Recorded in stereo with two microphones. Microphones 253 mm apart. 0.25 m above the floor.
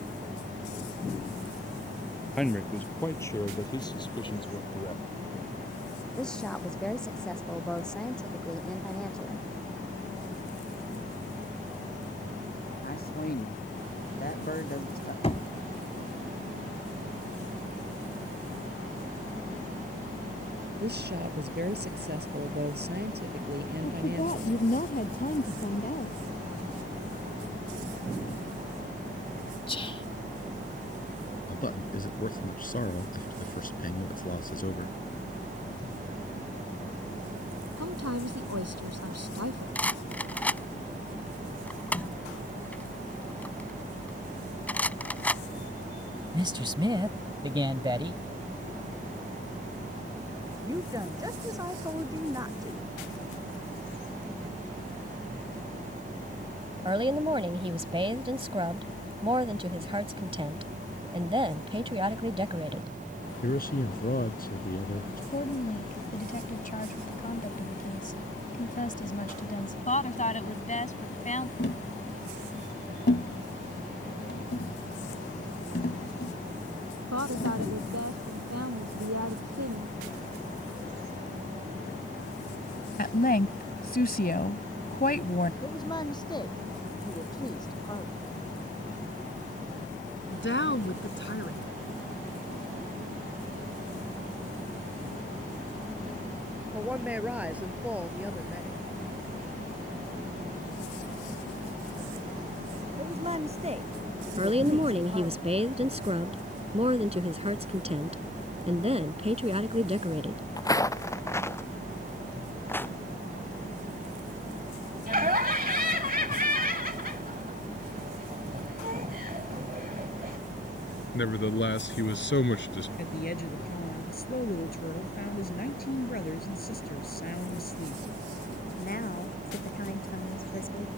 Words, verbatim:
Heinrich was quite sure that his suspicions were correct. This shot was very successful both scientifically and financially. I swing. That bird doesn't stop. This shot was very successful both scientifically and financially. You've not had time to find out. Jay. But is it worth much sorrow after the first pang of its loss is over? Sometimes the oysters are stifled. Mister Smith, began Betty. You've done just as I told you not to. Early in the morning he was bathed and scrubbed, more than to his heart's content, and then patriotically decorated. Heresy and fraud, said the other. Accordingly, the detective charged with the conduct of the case confessed as much to Dunn's father thought it was best for the family. Father thought it was best for the family to be out of sin. At length, Susio, quite worn. It was my mistake. You were pleased to pardon. Down with the tyrant. For one may rise and fall, the other may. It was my mistake. Early in the morning he was bathed and scrubbed, more than to his heart's content, and then patriotically decorated. Nevertheless, he was so much dis- At the edge of the pond, the slow little turtle found his nineteen brothers and sisters sound asleep. Now, said the kind Thomas Frisbee,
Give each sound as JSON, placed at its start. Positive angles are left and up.
{"t": 2.4, "sound": "a man speaking", "side_deg": 0}
{"t": 6.2, "sound": "a woman speaking", "side_deg": 5}
{"t": 12.8, "sound": "a man speaking", "side_deg": 35}
{"t": 15.2, "sound": "knocking", "side_deg": 25}
{"t": 20.8, "sound": "a woman speaking", "side_deg": -40}
{"t": 23.8, "sound": "a woman speaking", "side_deg": 35}
{"t": 29.7, "sound": "whispering", "side_deg": 20}
{"t": 31.5, "sound": "a man speaking", "side_deg": 35}
{"t": 37.8, "sound": "a woman speaking", "side_deg": -80}
{"t": 39.8, "sound": "a rattle", "side_deg": 5}
{"t": 46.3, "sound": "a man speaking", "side_deg": -15}
{"t": 50.6, "sound": "a woman speaking", "side_deg": -15}
{"t": 56.9, "sound": "a woman speaking", "side_deg": -20}
{"t": 63.4, "sound": "a man speaking", "side_deg": 35}
{"t": 65.3, "sound": "a woman speaking", "side_deg": 35}
{"t": 69.9, "sound": "a woman speaking", "side_deg": 30}
{"t": 71.6, "sound": "tapping", "side_deg": 45}
{"t": 77.1, "sound": "a woman speaking", "side_deg": -80}
{"t": 83.0, "sound": "a woman speaking", "side_deg": 35}
{"t": 85.6, "sound": "a woman speaking", "side_deg": 15}
{"t": 90.3, "sound": "a woman speaking", "side_deg": 50}
{"t": 96.7, "sound": "a woman speaking", "side_deg": -5}
{"t": 103.0, "sound": "a woman speaking", "side_deg": -25}
{"t": 104.4, "sound": "a woman speaking", "side_deg": -25}
{"t": 110.6, "sound": "footsteps", "side_deg": 15}
{"t": 115.1, "sound": "laughter", "side_deg": -35}
{"t": 121.1, "sound": "a man speaking", "side_deg": 45}
{"t": 123.0, "sound": "a woman speaking", "side_deg": 40}
{"t": 128.8, "sound": "a woman speaking", "side_deg": 35}